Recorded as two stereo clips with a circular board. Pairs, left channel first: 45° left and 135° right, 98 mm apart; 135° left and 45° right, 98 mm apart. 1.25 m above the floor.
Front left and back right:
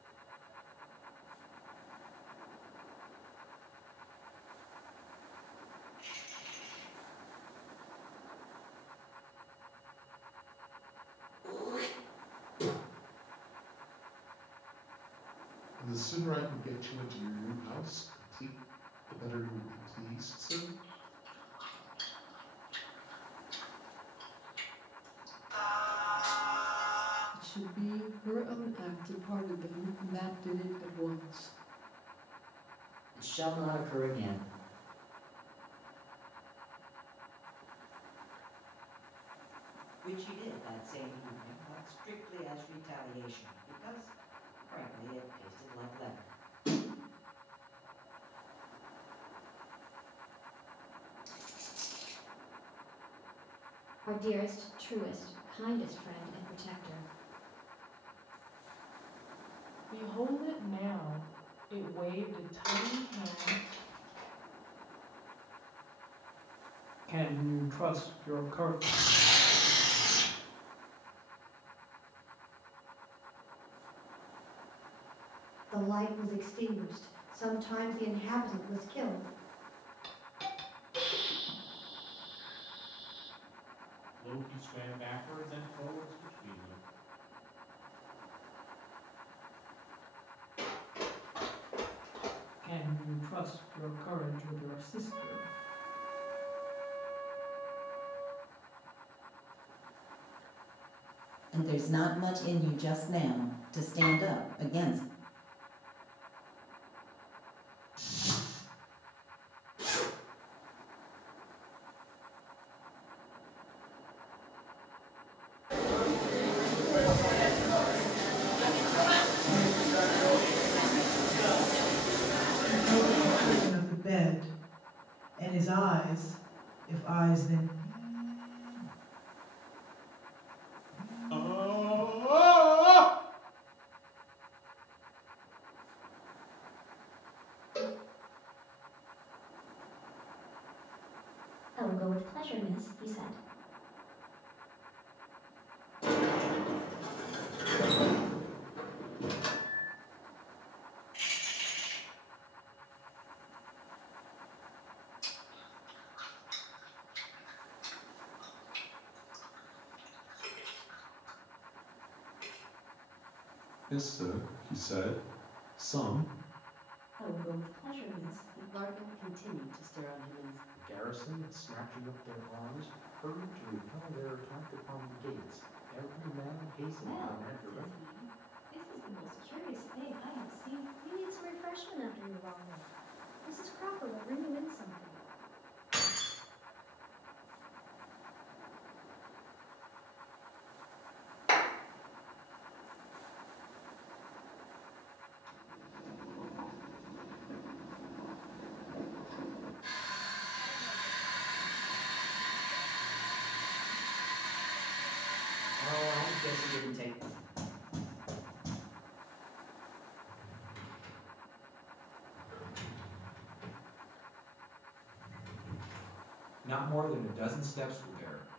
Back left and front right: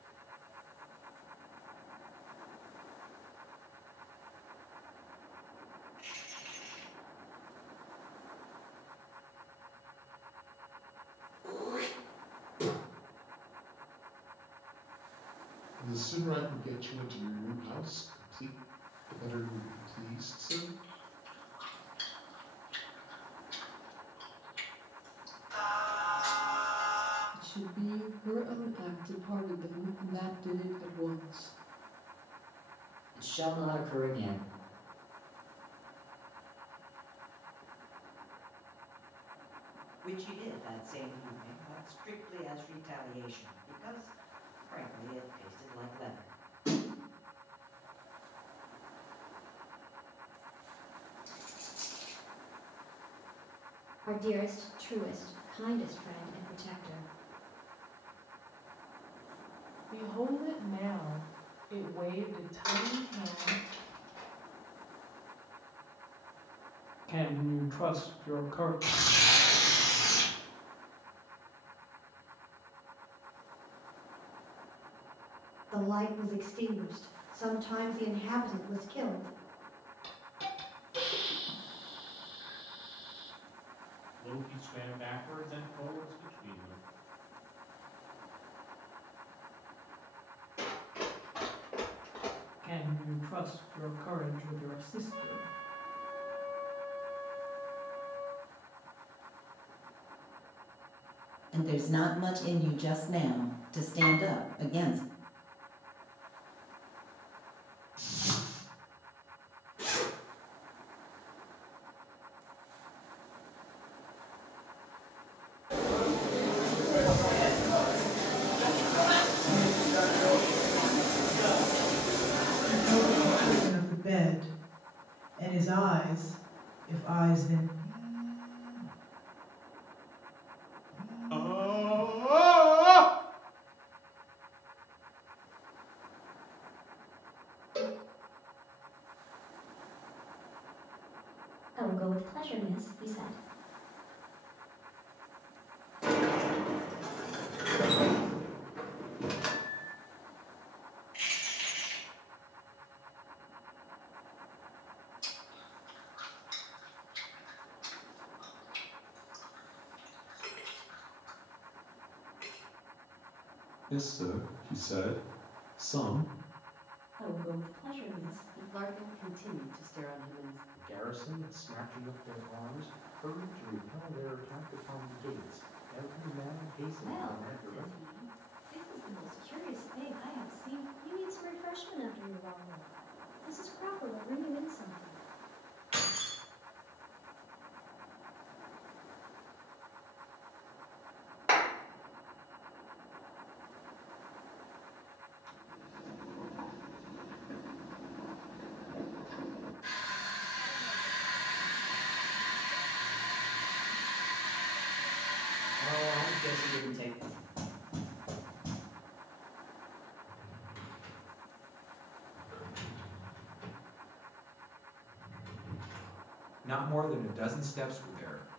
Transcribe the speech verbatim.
The sooner I can get you into your new house complete, the better you'll be pleased, sir. It should be her own act to part with them, and Matt did it at once. It shall not occur again. Which he did that same evening, but strictly as retaliation, because, frankly, it tasted like leather. Our dearest, truest, kindest friend and protector. Behold it now. It waved a tiny hand. Can you trust your courage? The light was extinguished. Sometimes the inhabitant was killed. Loki swam backwards and forwards between them. Can you trust your courage with your sister? And there's not much in you just now to stand up against. Bed, and his eyes, if eyes then. Oh! I will go with pleasure, miss, he said. Yes, sir, he said. Some. I will go with pleasure, miss. Larkin continued to stare on him in the garrison, snatching up their arms, hurried to repel their attack upon the gates, every man hastening well, to enter them. He, this is the most curious thing I have seen. You need some refreshment after your long walk. Missus Cropper will bring you in something. Guess he didn't take them. Not more than a dozen steps were there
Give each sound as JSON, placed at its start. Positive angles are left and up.
{"t": 6.0, "sound": "keys jangling", "azimuth_deg": 25, "distance_m": 1.1}
{"t": 11.4, "sound": "throat clearing", "azimuth_deg": 25, "distance_m": 1.4}
{"t": 15.8, "sound": "a man speaking", "azimuth_deg": -15, "distance_m": 0.7}
{"t": 20.5, "sound": "chewing", "azimuth_deg": 20, "distance_m": 1.7}
{"t": 25.5, "sound": "singing", "azimuth_deg": 5, "distance_m": 2.0}
{"t": 27.3, "sound": "a woman speaking", "azimuth_deg": -40, "distance_m": 0.5}
{"t": 33.1, "sound": "a man speaking", "azimuth_deg": -70, "distance_m": 1.0}
{"t": 40.0, "sound": "a man speaking", "azimuth_deg": 30, "distance_m": 1.1}
{"t": 46.6, "sound": "a snare drum", "azimuth_deg": 15, "distance_m": 2.0}
{"t": 51.3, "sound": "a dropped coin", "azimuth_deg": 105, "distance_m": 0.6}
{"t": 54.0, "sound": "a woman speaking", "azimuth_deg": 20, "distance_m": 0.8}
{"t": 59.9, "sound": "a woman speaking", "azimuth_deg": 15, "distance_m": 0.6}
{"t": 62.5, "sound": "a crack", "azimuth_deg": 5, "distance_m": 1.8}
{"t": 67.1, "sound": "a woman speaking", "azimuth_deg": 170, "distance_m": 0.6}
{"t": 68.8, "sound": "tearing paper", "azimuth_deg": 85, "distance_m": 0.6}
{"t": 75.7, "sound": "a woman speaking", "azimuth_deg": 0, "distance_m": 1.7}
{"t": 80.0, "sound": "a hiss", "azimuth_deg": -45, "distance_m": 0.9}
{"t": 84.2, "sound": "a man speaking", "azimuth_deg": 35, "distance_m": 1.5}
{"t": 90.6, "sound": "running footsteps", "azimuth_deg": -10, "distance_m": 1.4}
{"t": 92.6, "sound": "a woman speaking", "azimuth_deg": 30, "distance_m": 0.8}
{"t": 95.1, "sound": "a trumpet", "azimuth_deg": -85, "distance_m": 0.8}
{"t": 101.5, "sound": "a woman speaking", "azimuth_deg": 100, "distance_m": 0.8}
{"t": 104.0, "sound": "a piano", "azimuth_deg": 85, "distance_m": 1.1}
{"t": 108.0, "sound": "a whoosh", "azimuth_deg": 25, "distance_m": 0.6}
{"t": 109.8, "sound": "a zipper", "azimuth_deg": 70, "distance_m": 0.9}
{"t": 115.7, "sound": "frying", "azimuth_deg": -35, "distance_m": 1.2}
{"t": 122.7, "sound": "a woman speaking", "azimuth_deg": -15, "distance_m": 1.5}
{"t": 127.7, "sound": "a phone buzzing", "azimuth_deg": 95, "distance_m": 0.7}
{"t": 131.3, "sound": "a scream", "azimuth_deg": 55, "distance_m": 0.5}
{"t": 137.8, "sound": "a cowbell", "azimuth_deg": -15, "distance_m": 1.4}
{"t": 141.8, "sound": "a woman speaking", "azimuth_deg": 5, "distance_m": 1.8}
{"t": 146.0, "sound": "a sliding door", "azimuth_deg": 40, "distance_m": 0.5}
{"t": 151.1, "sound": "keys jangling", "azimuth_deg": 30, "distance_m": 1.4}
{"t": 155.2, "sound": "chewing", "azimuth_deg": -10, "distance_m": 1.4}
{"t": 160.4, "sound": "cutlery clinking", "azimuth_deg": -165, "distance_m": 0.8}
{"t": 163.9, "sound": "a man speaking", "azimuth_deg": 130, "distance_m": 0.6}
{"t": 167.2, "sound": "a woman speaking", "azimuth_deg": -20, "distance_m": 1.3}
{"t": 168.7, "sound": "a woman speaking", "azimuth_deg": -115, "distance_m": 0.5}
{"t": 170.7, "sound": "a man speaking", "azimuth_deg": -40, "distance_m": 1.2}
{"t": 177.0, "sound": "a woman speaking", "azimuth_deg": 45, "distance_m": 0.9}
{"t": 181.0, "sound": "a woman speaking", "azimuth_deg": 150, "distance_m": 0.5}
{"t": 185.9, "sound": "keys jangling", "azimuth_deg": -50, "distance_m": 0.5}
{"t": 191.5, "sound": "a clap", "azimuth_deg": 30, "distance_m": 1.3}
{"t": 195.5, "sound": "boiling", "azimuth_deg": 75, "distance_m": 1.1}
{"t": 199.8, "sound": "crushing", "azimuth_deg": 80, "distance_m": 0.9}
{"t": 205.8, "sound": "a man speaking", "azimuth_deg": -55, "distance_m": 1.6}
{"t": 207.2, "sound": "knocking", "azimuth_deg": -5, "distance_m": 1.7}
{"t": 210.3, "sound": "a drawer", "azimuth_deg": 15, "distance_m": 1.6}
{"t": 216.6, "sound": "a man speaking", "azimuth_deg": 45, "distance_m": 0.8}